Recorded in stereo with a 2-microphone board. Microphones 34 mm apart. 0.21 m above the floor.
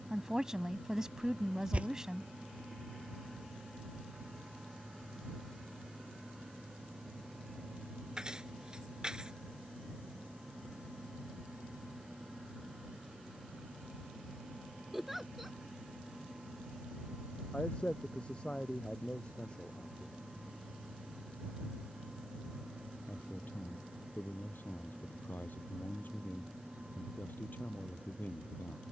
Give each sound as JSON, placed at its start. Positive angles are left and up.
{"t": 0.1, "sound": "a woman speaking", "side_deg": -20}
{"t": 1.7, "sound": "tearing paper", "side_deg": -40}
{"t": 8.2, "sound": "keys jangling", "side_deg": -25}
{"t": 14.9, "sound": "a giggle", "side_deg": -5}
{"t": 17.5, "sound": "a man speaking", "side_deg": 35}
{"t": 23.1, "sound": "a man speaking", "side_deg": 75}